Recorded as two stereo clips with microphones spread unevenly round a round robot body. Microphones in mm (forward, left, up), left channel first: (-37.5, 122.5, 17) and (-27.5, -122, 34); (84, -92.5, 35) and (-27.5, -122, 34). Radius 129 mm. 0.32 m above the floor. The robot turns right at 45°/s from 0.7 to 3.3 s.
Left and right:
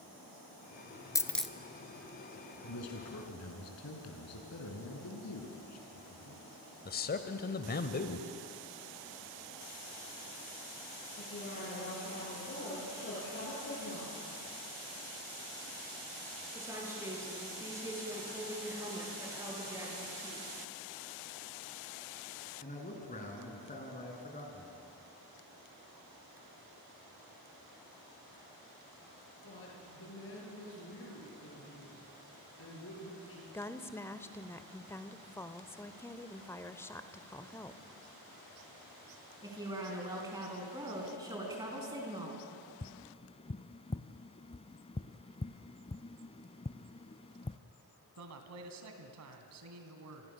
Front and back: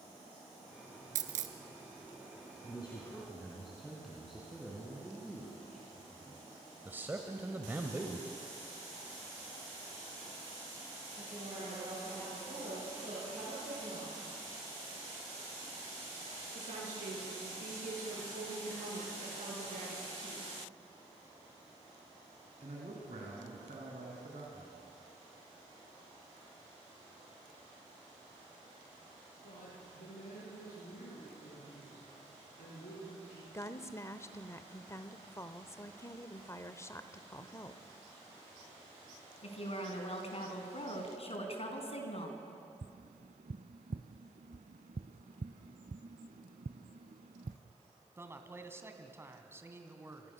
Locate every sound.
1.1 s a dropped coin: 170° left, 1.1 m; by 1.5 s 175° right, 1.1 m
2.6 s a man speaking: 75° left, 4.5 m; by 6.4 s 105° left, 4.5 m
6.8 s a man speaking: 125° left, 1.2 m
11.2 s a woman speaking: 140° left, 8.5 m
16.6 s a woman speaking: 165° right, 7 m
22.6 s a man speaking: 150° left, 5 m
29.4 s a woman speaking: 50° left, 7.5 m
33.5 s a woman speaking: 35° left, 1.0 m
39.4 s a woman speaking: 10° right, 4.5 m
42.8 s tapping: 160° left, 0.5 m
48.2 s a man speaking: 100° right, 3 m